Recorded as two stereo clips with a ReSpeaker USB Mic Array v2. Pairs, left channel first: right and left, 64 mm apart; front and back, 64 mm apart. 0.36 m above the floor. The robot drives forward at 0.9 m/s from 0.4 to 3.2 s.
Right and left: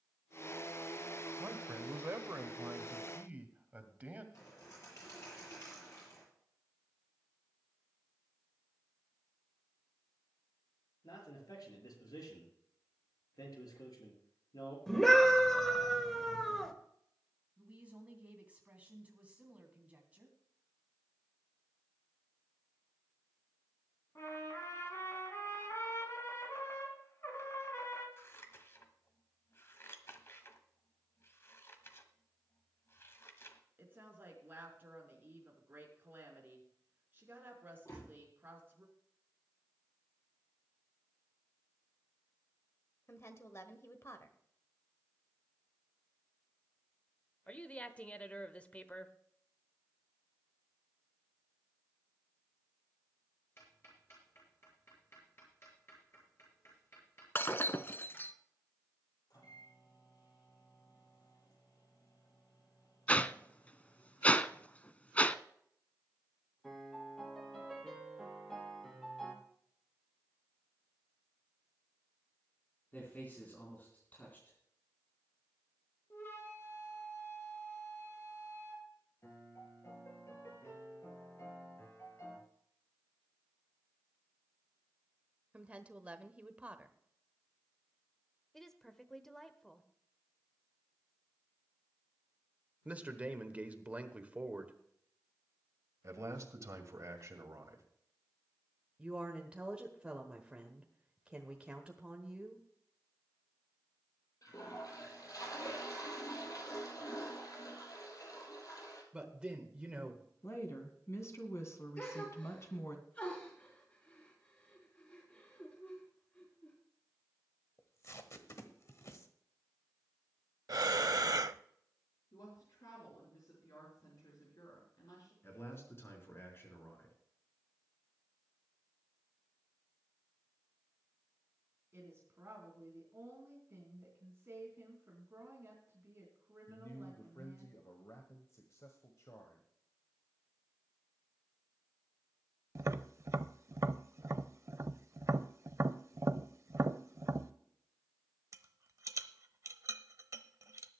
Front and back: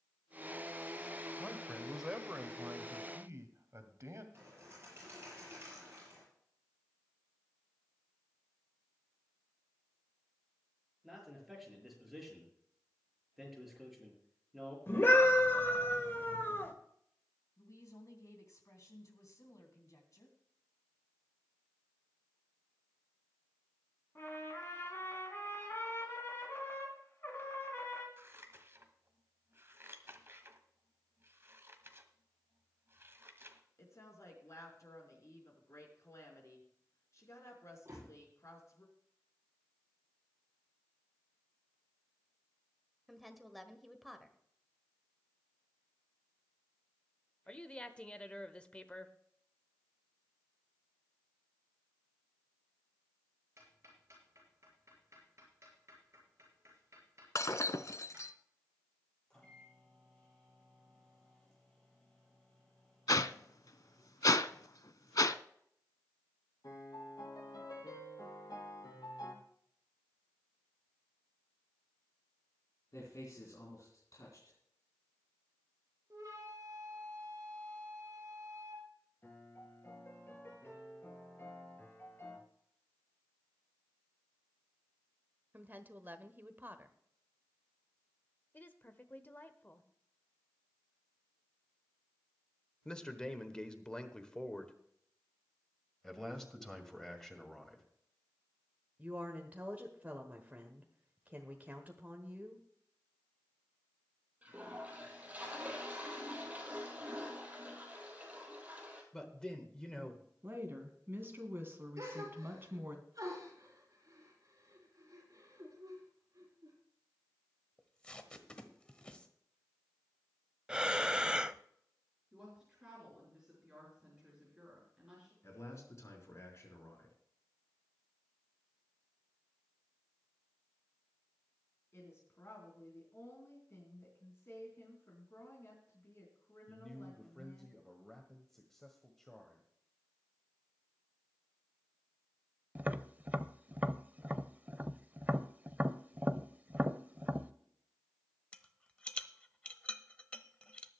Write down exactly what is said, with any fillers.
My friend was ever inclined to be a dan- No! Louise only gave expression to a similar conjecture. It sounds like laughter on the eve of a great calamity. She got up restlessly, crossed the room. From ten to eleven, he would potter. Are you the acting editor of this paper? Their faces almost touched. From ten to eleven, he would potter. It is perfectly delightful. Mister Damon gazed blankly forward. At last the time for action arrived. You are an intelligent fellow, my friend. Can we count upon you? But then, you know... Later, Mister Whistler received much more... You want to travel and visit the art centers of Europe, and I shall... At last the time for action arrived. It is probably the only thing that can save him from growing up to be a criminal. He knew like the frenzy man. Of a rapid, successful charge.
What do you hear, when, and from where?
1.4 s a man speaking: 65° left, 1.2 m; by 4.2 s 155° left, 1.7 m
4.3 s a bird: 130° right, 9.5 m
11.0 s a man speaking: 90° right, 6 m
14.9 s a scream: 5° right, 1.7 m
17.6 s a woman speaking: 25° left, 3 m
24.1 s a trumpet: 45° right, 3.5 m
28.2 s scissors: 135° right, 1.4 m
33.8 s a woman speaking: 35° left, 5 m
37.9 s a door slam: 130° right, 9 m
43.1 s a woman speaking: 90° right, 1.3 m
47.5 s a woman speaking: 55° right, 0.9 m
53.6 s ticking: 135° right, 7 m
57.4 s breaking glass: 35° right, 0.8 m
59.3 s a microwave: 80° right, 7.5 m
63.1 s a whoosh: 20° right, 0.6 m
66.6 s a piano: 5° right, 8 m
72.9 s a man speaking: 25° right, 4 m
76.1 s a flute: 145° right, 3.5 m
79.2 s a piano: 50° right, 5 m
85.5 s a woman speaking: 150° left, 1.1 m
88.5 s a woman speaking: 10° right, 1.1 m
92.8 s a man speaking: 65° left, 1.2 m
96.0 s a man speaking: 85° left, 2.5 m
99.0 s a woman speaking: 150° left, 1.3 m
104.4 s a toilet flushing: 115° right, 3 m
109.1 s a man speaking: 60° left, 1.5 m
110.4 s a woman speaking: 130° right, 2.5 m
112.0 s a gasp: 150° right, 5.5 m
117.8 s tape being pulled: 70° right, 1.3 m
120.7 s breathing: 105° left, 0.5 m
122.3 s a woman speaking: 105° right, 5.5 m
125.4 s a man speaking: 40° right, 4.5 m
131.9 s a woman speaking: 45° left, 4 m
136.7 s a man speaking: 85° right, 1.5 m
142.8 s tapping: 125° left, 0.5 m
148.5 s a rattle: 70° left, 0.9 m